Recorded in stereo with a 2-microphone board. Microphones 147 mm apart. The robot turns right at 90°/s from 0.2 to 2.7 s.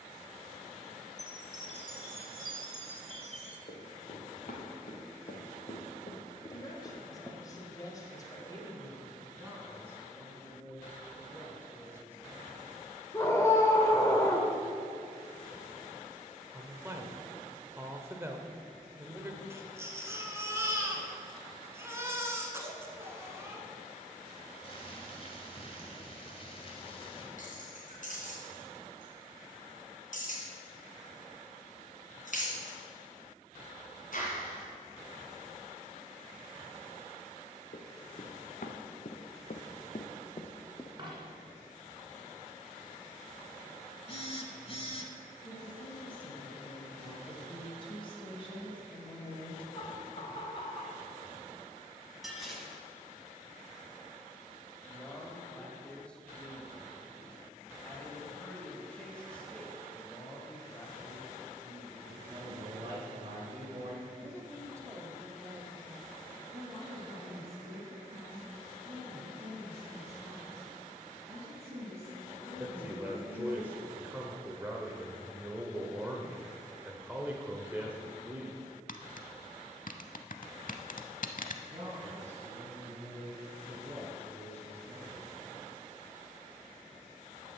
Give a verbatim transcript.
Inventions are suggestions created with designs on the world right creation. On the flight, off the belly, delivered Long Blackbeard's wing injuries have encouraged Chase Escape to warn Blackbeard's community. Oh, like Marky warned little Pink Toad the day before. The water bubbling smooth and calm, floating aimlessly in spatters. I should soon listen to Empty Earth. left Joyce to comfort Radagon in the Oval Army, and Polychrome danced asleep. Darkness began to move towards Joyce's mind.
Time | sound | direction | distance
1.2 | a chime | 175° left | 1.0 m
3.7 | running footsteps | 70° left (ahead or behind) | 3 m
6.5 | a woman speaking | 25° left (ahead or behind) | 1.9 m
9.4 | a man speaking | 15° right (ahead or behind) | 2.5 m
13.1 | a scream | 20° left (ahead or behind) | 1.1 m
16.5 | a man speaking | 15° right (ahead or behind) | 0.8 m
19.5 | a baby crying | 15° right (ahead or behind) | 1.5 m
24.6 | boiling | 40° left (ahead or behind) | 1.6 m
27.4 | keys jangling | 65° left (ahead or behind) | 3 m
34.1 | a clap | 70° left (ahead or behind) | 2.5 m
37.7 | running footsteps | 70° left (ahead or behind) | 1.6 m
41.0 | a dropped coin | 30° right (ahead or behind) | 2 m
44.1 | a phone buzzing | 40° left (ahead or behind) | 0.9 m
45.4 | a woman speaking | 35° left (ahead or behind) | 2.5 m
49.8 | laughter | 40° left (ahead or behind) | 1.7 m
52.2 | dishes clattering | centre (ahead or behind) | 1.5 m
54.8 | a man speaking | 5° left (ahead or behind) | 1.9 m
59.9 | a man speaking | 25° left (ahead or behind) | 1.8 m
62.1 | a man speaking | 35° right (ahead or behind) | 1.2 m
64.2 | a woman speaking | 20° right (ahead or behind) | 1.0 m
66.5 | a woman speaking | 20° right (ahead or behind) | 3 m
72.6 | a man speaking | 10° right (ahead or behind) | 0.9 m
78.9 | tapping | 65° left (ahead or behind) | 0.6 m
81.7 | a man speaking | 55° right (ahead or behind) | 2.5 m